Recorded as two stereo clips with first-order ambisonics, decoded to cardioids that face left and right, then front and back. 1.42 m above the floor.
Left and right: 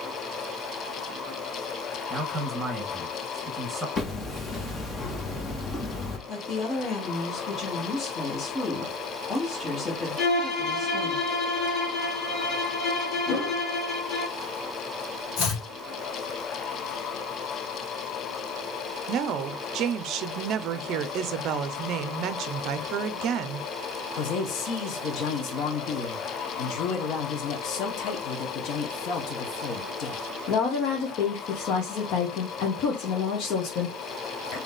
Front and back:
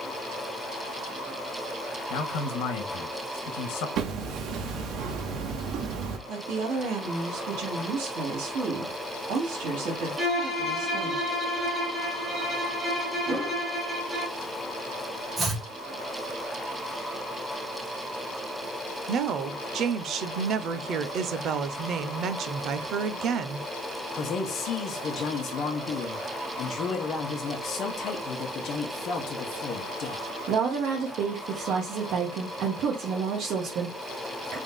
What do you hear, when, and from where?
2.1 s a man speaking: 15° right, 1.3 m
4.0 s hammering: 155° left, 0.8 m
6.3 s a woman speaking: 155° left, 2 m
10.2 s a violin: 115° left, 1.4 m
13.3 s a whoosh: 115° left, 1.9 m
15.4 s chopping: 110° left, 1.6 m
19.1 s a woman speaking: 130° right, 0.5 m
24.2 s a man speaking: 55° left, 1.1 m
30.5 s a woman speaking: 135° left, 0.9 m